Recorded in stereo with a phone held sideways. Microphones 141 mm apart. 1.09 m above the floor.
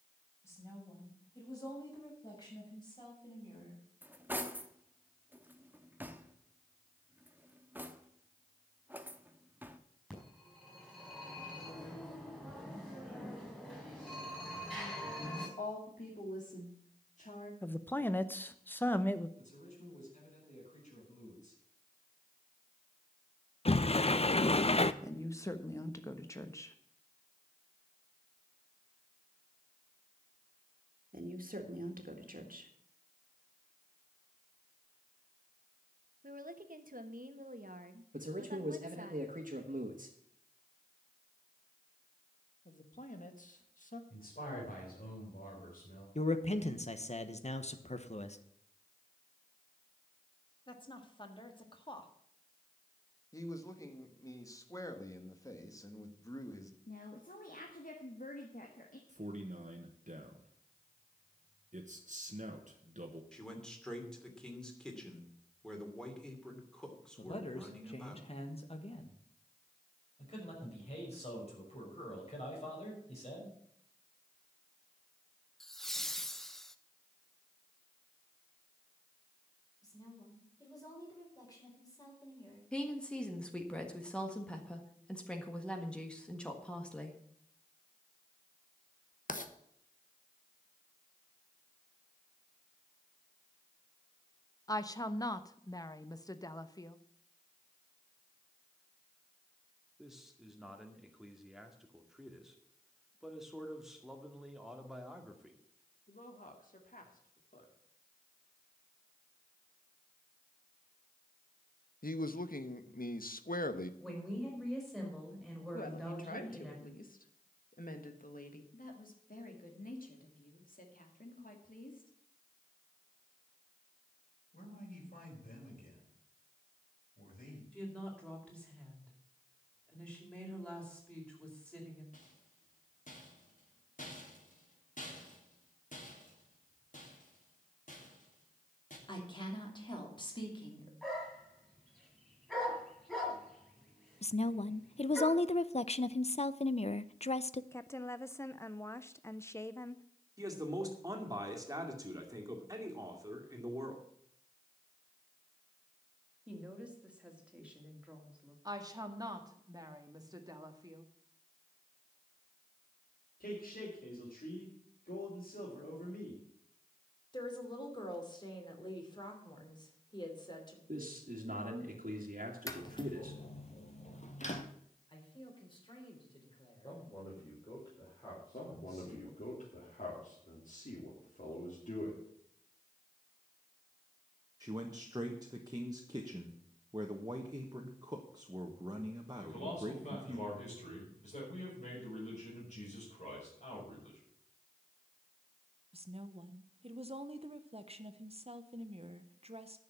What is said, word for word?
It was no one. It was only the reflection of himself in a mirror. All the people listened. Charmed of the planets, some it was. Its original was evidently a creature of moods. And you certainly ought to go to church. And you certainly ought to go to church. We were looking into a mean little yard. Its original was evidently a creature of moods. Of the planets, some. Inspired by his own barbarous smell. Your repentance, I said, is now superfluous. That's not thunder, it's a cough. He was looking me squarely in the face and withdrew his... No, it's only after they're converted that they're... forty-nine down. Its snout doubled. She went straight to the king's kitchen, where the white-aproned cooks the were letters running about. Changed hands again. I couldn't let them behave so to a poor girl, could I, Father? He said. It was no one. It was only the reflection of himself in a mirror. Clean and season the sweetbreads with salt and pepper, and sprinkle with lemon juice and chopped parsley. I shall not marry Mister Delafield. This is not an ecclesiastical treatise, but a sort of slovenly autobiography. The Mohawks are past the foothills. He was looking me squarely. When we had reassembled and were well, indulgent he tried to, at least, amended the lady. That was very good-natured of you, said Catherine, quite pleased. Where might he find them again? Or they? She had not dropped his hand, and as she made her last speech was sitting in... I cannot help speaking. It was no one. It was only the reflection of himself in a mirror, dressed... Captain Levison, unwashed, unshaven. He has the most unbiased attitude, I think, of any author in the world. He noticed this hesitation in Drom's look. I shall not marry Mister Delafield. Cake shake, Hazel Tree. Gold and silver over me. There is a little girl staying at Lady Throckmorton's, he had said to... This is not an ecclesiastical treatise. I feel constrained to declare. Some one of you go to the house. Some one of you go to the house and see what the fellow is doing. She went straight to the king's kitchen, where the white-aproned cooks were running about. The colossal fact of our history is that we have made the religion of Jesus Christ our religion. It was no one. It was only the reflection of himself in a mirror, dressed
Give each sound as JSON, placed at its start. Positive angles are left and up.
{"t": 0.4, "sound": "a woman speaking", "side_deg": 20, "distance_m": 6.0}
{"t": 4.0, "sound": "cutlery clinking", "side_deg": -10, "distance_m": 0.9}
{"t": 10.1, "sound": "a phone ringing", "side_deg": 0, "distance_m": 5.5}
{"t": 15.6, "sound": "a woman speaking", "side_deg": 55, "distance_m": 2.5}
{"t": 17.6, "sound": "a man speaking", "side_deg": 15, "distance_m": 0.8}
{"t": 19.4, "sound": "a man speaking", "side_deg": 55, "distance_m": 7.5}
{"t": 23.6, "sound": "a sliding door", "side_deg": 45, "distance_m": 0.5}
{"t": 25.0, "sound": "a woman speaking", "side_deg": 20, "distance_m": 1.2}
{"t": 31.1, "sound": "a woman speaking", "side_deg": -75, "distance_m": 1.8}
{"t": 36.2, "sound": "a woman speaking", "side_deg": -70, "distance_m": 1.2}
{"t": 38.1, "sound": "a man speaking", "side_deg": -65, "distance_m": 1.4}
{"t": 42.6, "sound": "a man speaking", "side_deg": 60, "distance_m": 1.7}
{"t": 44.1, "sound": "a man speaking", "side_deg": 65, "distance_m": 4.0}
{"t": 46.1, "sound": "a man speaking", "side_deg": 50, "distance_m": 1.0}
{"t": 50.7, "sound": "a woman speaking", "side_deg": 35, "distance_m": 1.7}
{"t": 53.3, "sound": "a man speaking", "side_deg": 20, "distance_m": 1.5}
{"t": 56.9, "sound": "a woman speaking", "side_deg": 70, "distance_m": 1.5}
{"t": 59.1, "sound": "a man speaking", "side_deg": -55, "distance_m": 1.3}
{"t": 63.3, "sound": "a man speaking", "side_deg": 5, "distance_m": 2.5}
{"t": 67.2, "sound": "a man speaking", "side_deg": 45, "distance_m": 1.4}
{"t": 70.2, "sound": "a man speaking", "side_deg": 45, "distance_m": 6.0}
{"t": 75.6, "sound": "laughter", "side_deg": 5, "distance_m": 0.5}
{"t": 79.8, "sound": "a woman speaking", "side_deg": 25, "distance_m": 5.5}
{"t": 82.7, "sound": "a woman speaking", "side_deg": 5, "distance_m": 1.6}
{"t": 89.3, "sound": "writing", "side_deg": 65, "distance_m": 1.1}
{"t": 94.7, "sound": "a woman speaking", "side_deg": 25, "distance_m": 0.8}
{"t": 100.0, "sound": "a man speaking", "side_deg": 0, "distance_m": 2.0}
{"t": 106.1, "sound": "a woman speaking", "side_deg": 65, "distance_m": 1.9}
{"t": 112.0, "sound": "a man speaking", "side_deg": 80, "distance_m": 0.9}
{"t": 114.0, "sound": "a woman speaking", "side_deg": 0, "distance_m": 4.5}
{"t": 115.7, "sound": "a woman speaking", "side_deg": 70, "distance_m": 1.7}
{"t": 118.7, "sound": "a woman speaking", "side_deg": 70, "distance_m": 2.5}
{"t": 124.5, "sound": "a man speaking", "side_deg": 70, "distance_m": 5.0}
{"t": 127.7, "sound": "a woman speaking", "side_deg": 5, "distance_m": 4.5}
{"t": 132.1, "sound": "a rattle", "side_deg": 60, "distance_m": 3.5}
{"t": 139.1, "sound": "a woman speaking", "side_deg": 35, "distance_m": 3.0}
{"t": 141.0, "sound": "a dog barking", "side_deg": 5, "distance_m": 6.0}
{"t": 144.2, "sound": "a woman speaking", "side_deg": 45, "distance_m": 0.5}
{"t": 147.7, "sound": "a woman speaking", "side_deg": 20, "distance_m": 0.5}
{"t": 150.4, "sound": "a man speaking", "side_deg": -25, "distance_m": 2.0}
{"t": 156.5, "sound": "a woman speaking", "side_deg": -10, "distance_m": 2.5}
{"t": 158.7, "sound": "a woman speaking", "side_deg": -25, "distance_m": 1.7}
{"t": 163.4, "sound": "a man speaking", "side_deg": 85, "distance_m": 4.0}
{"t": 167.3, "sound": "a woman speaking", "side_deg": 30, "distance_m": 2.5}
{"t": 170.9, "sound": "a man speaking", "side_deg": -65, "distance_m": 2.0}
{"t": 172.7, "sound": "footsteps", "side_deg": 20, "distance_m": 1.1}
{"t": 175.1, "sound": "a man speaking", "side_deg": 35, "distance_m": 3.5}
{"t": 176.8, "sound": "a man speaking", "side_deg": 25, "distance_m": 4.5}
{"t": 178.5, "sound": "a man speaking", "side_deg": 55, "distance_m": 3.0}
{"t": 184.6, "sound": "a man speaking", "side_deg": -25, "distance_m": 1.3}
{"t": 189.4, "sound": "a man speaking", "side_deg": 55, "distance_m": 6.0}
{"t": 195.9, "sound": "a woman speaking", "side_deg": -45, "distance_m": 0.9}